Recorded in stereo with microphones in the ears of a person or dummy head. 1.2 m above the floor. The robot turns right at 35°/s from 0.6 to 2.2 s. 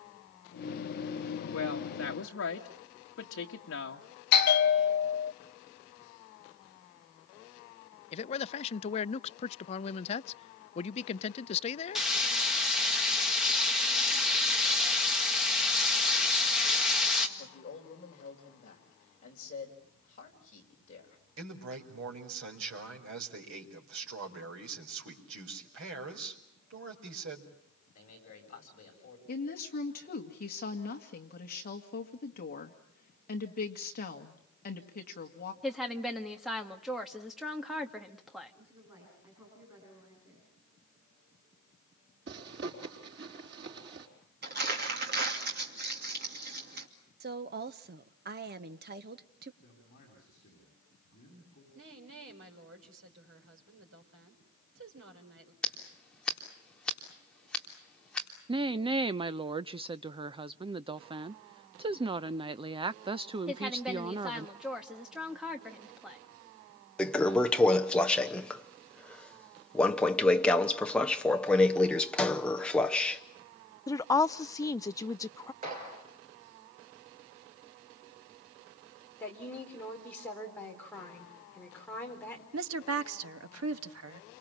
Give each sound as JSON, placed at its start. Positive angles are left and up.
{"t": 1.5, "sound": "a woman speaking", "side_deg": 80, "distance_m": 1.9}
{"t": 4.3, "sound": "a bell", "side_deg": 60, "distance_m": 1.0}
{"t": 8.1, "sound": "a man speaking", "side_deg": 35, "distance_m": 0.5}
{"t": 11.9, "sound": "frying", "side_deg": 0, "distance_m": 2.0}
{"t": 17.4, "sound": "a man speaking", "side_deg": 45, "distance_m": 4.5}
{"t": 21.4, "sound": "a man speaking", "side_deg": -70, "distance_m": 4.5}
{"t": 27.9, "sound": "a man speaking", "side_deg": 50, "distance_m": 8.0}
{"t": 29.3, "sound": "a woman speaking", "side_deg": 50, "distance_m": 2.0}
{"t": 35.6, "sound": "a woman speaking", "side_deg": 0, "distance_m": 1.8}
{"t": 38.5, "sound": "a woman speaking", "side_deg": -10, "distance_m": 9.5}
{"t": 42.3, "sound": "a zipper", "side_deg": -65, "distance_m": 4.5}
{"t": 44.4, "sound": "crumpling", "side_deg": -50, "distance_m": 2.5}
{"t": 47.2, "sound": "a woman speaking", "side_deg": -45, "distance_m": 1.0}
{"t": 49.6, "sound": "a man speaking", "side_deg": 50, "distance_m": 8.5}
{"t": 51.8, "sound": "a woman speaking", "side_deg": -75, "distance_m": 4.5}
{"t": 55.6, "sound": "scissors", "side_deg": 10, "distance_m": 3.5}
{"t": 58.5, "sound": "a woman speaking", "side_deg": -25, "distance_m": 0.5}
{"t": 63.5, "sound": "a woman speaking", "side_deg": 0, "distance_m": 2.5}
{"t": 67.0, "sound": "a toilet flushing", "side_deg": 5, "distance_m": 0.7}
{"t": 73.9, "sound": "a woman speaking", "side_deg": 15, "distance_m": 0.5}
{"t": 75.6, "sound": "a gunshot", "side_deg": -40, "distance_m": 5.0}
{"t": 79.2, "sound": "a woman speaking", "side_deg": 15, "distance_m": 4.5}
{"t": 82.5, "sound": "a woman speaking", "side_deg": -85, "distance_m": 1.2}